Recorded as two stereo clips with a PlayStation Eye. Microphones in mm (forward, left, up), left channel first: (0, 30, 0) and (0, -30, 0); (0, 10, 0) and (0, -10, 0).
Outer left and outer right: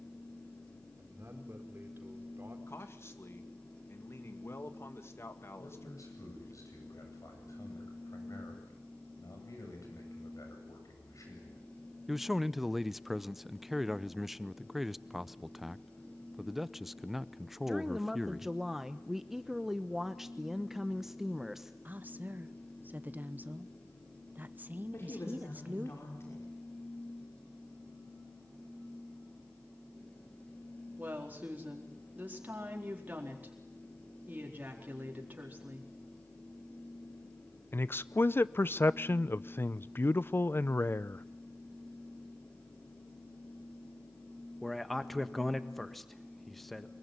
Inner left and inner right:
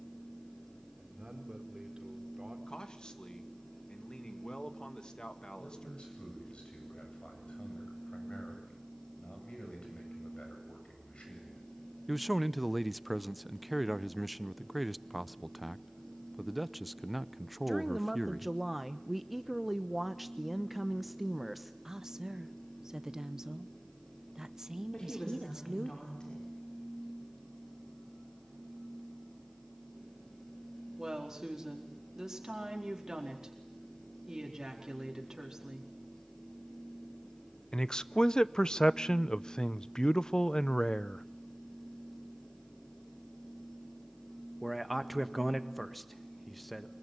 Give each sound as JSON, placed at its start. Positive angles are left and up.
{"t": 1.0, "sound": "a man speaking", "side_deg": -40, "distance_m": 4.0}
{"t": 2.7, "sound": "a man speaking", "side_deg": 45, "distance_m": 2.0}
{"t": 5.6, "sound": "a man speaking", "side_deg": 65, "distance_m": 8.5}
{"t": 12.1, "sound": "a man speaking", "side_deg": -5, "distance_m": 0.6}
{"t": 17.7, "sound": "a woman speaking", "side_deg": -5, "distance_m": 0.9}
{"t": 21.9, "sound": "a woman speaking", "side_deg": -30, "distance_m": 1.0}
{"t": 24.9, "sound": "a woman speaking", "side_deg": 45, "distance_m": 5.5}
{"t": 31.0, "sound": "a woman speaking", "side_deg": -30, "distance_m": 4.5}
{"t": 37.7, "sound": "a man speaking", "side_deg": 40, "distance_m": 0.6}
{"t": 44.6, "sound": "a man speaking", "side_deg": 0, "distance_m": 1.4}